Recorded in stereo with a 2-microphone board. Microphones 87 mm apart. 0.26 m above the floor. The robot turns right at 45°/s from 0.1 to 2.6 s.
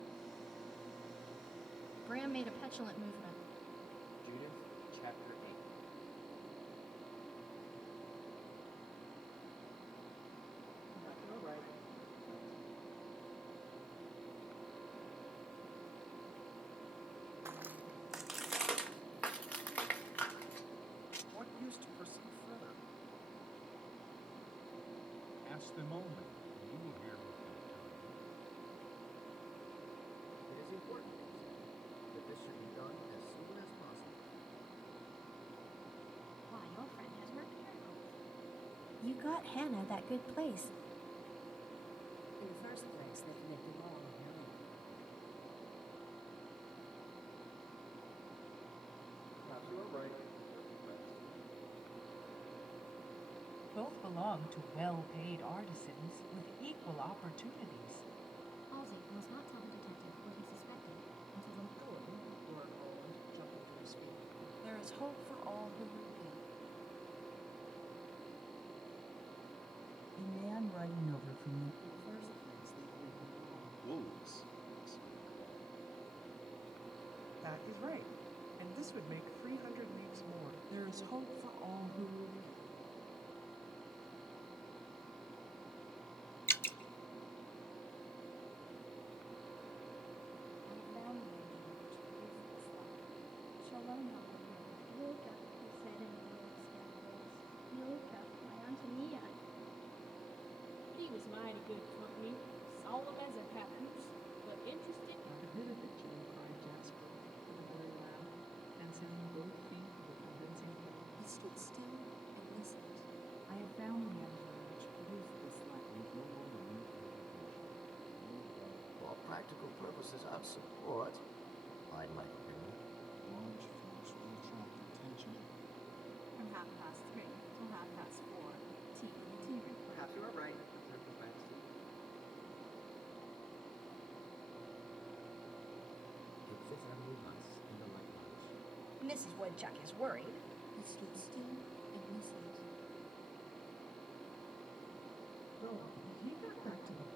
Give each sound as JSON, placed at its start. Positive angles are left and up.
{"t": 2.1, "sound": "a woman speaking", "side_deg": 0, "distance_m": 1.4}
{"t": 4.2, "sound": "a man speaking", "side_deg": 60, "distance_m": 3.5}
{"t": 10.9, "sound": "a man speaking", "side_deg": 35, "distance_m": 7.5}
{"t": 17.4, "sound": "footsteps", "side_deg": -30, "distance_m": 0.6}
{"t": 21.3, "sound": "a woman speaking", "side_deg": -15, "distance_m": 1.2}
{"t": 25.4, "sound": "a man speaking", "side_deg": 20, "distance_m": 0.9}
{"t": 30.5, "sound": "a man speaking", "side_deg": 65, "distance_m": 2.0}
{"t": 36.5, "sound": "a woman speaking", "side_deg": 15, "distance_m": 1.9}
{"t": 39.0, "sound": "a woman speaking", "side_deg": 20, "distance_m": 1.3}
{"t": 42.4, "sound": "a woman speaking", "side_deg": 60, "distance_m": 5.0}
{"t": 49.4, "sound": "a man speaking", "side_deg": 55, "distance_m": 9.0}
{"t": 53.8, "sound": "a woman speaking", "side_deg": 15, "distance_m": 1.3}
{"t": 58.7, "sound": "a woman speaking", "side_deg": 40, "distance_m": 1.6}
{"t": 61.8, "sound": "a woman speaking", "side_deg": -40, "distance_m": 2.5}
{"t": 64.6, "sound": "a woman speaking", "side_deg": -10, "distance_m": 1.2}
{"t": 70.2, "sound": "a woman speaking", "side_deg": 20, "distance_m": 1.0}
{"t": 71.8, "sound": "a woman speaking", "side_deg": -5, "distance_m": 5.5}
{"t": 73.8, "sound": "a man speaking", "side_deg": 50, "distance_m": 2.5}
{"t": 77.4, "sound": "a woman speaking", "side_deg": -40, "distance_m": 1.6}
{"t": 80.7, "sound": "a woman speaking", "side_deg": -45, "distance_m": 2.5}
{"t": 86.5, "sound": "dripping", "side_deg": 30, "distance_m": 0.8}
{"t": 90.7, "sound": "a woman speaking", "side_deg": 25, "distance_m": 6.0}
{"t": 94.9, "sound": "a woman speaking", "side_deg": 10, "distance_m": 3.0}
{"t": 100.9, "sound": "a woman speaking", "side_deg": 35, "distance_m": 6.5}
{"t": 105.2, "sound": "a woman speaking", "side_deg": -15, "distance_m": 2.0}
{"t": 111.2, "sound": "a woman speaking", "side_deg": -30, "distance_m": 3.0}
{"t": 113.5, "sound": "a woman speaking", "side_deg": 15, "distance_m": 3.0}
{"t": 115.9, "sound": "a man speaking", "side_deg": 20, "distance_m": 3.0}
{"t": 119.0, "sound": "a man speaking", "side_deg": 55, "distance_m": 1.6}
{"t": 123.2, "sound": "a man speaking", "side_deg": -5, "distance_m": 7.5}
{"t": 126.4, "sound": "a woman speaking", "side_deg": -25, "distance_m": 1.9}
{"t": 129.9, "sound": "a man speaking", "side_deg": 55, "distance_m": 3.0}
{"t": 136.5, "sound": "a man speaking", "side_deg": 65, "distance_m": 2.5}
{"t": 139.0, "sound": "a woman speaking", "side_deg": -15, "distance_m": 1.0}
{"t": 140.8, "sound": "a woman speaking", "side_deg": 55, "distance_m": 4.0}
{"t": 145.6, "sound": "a woman speaking", "side_deg": 70, "distance_m": 3.0}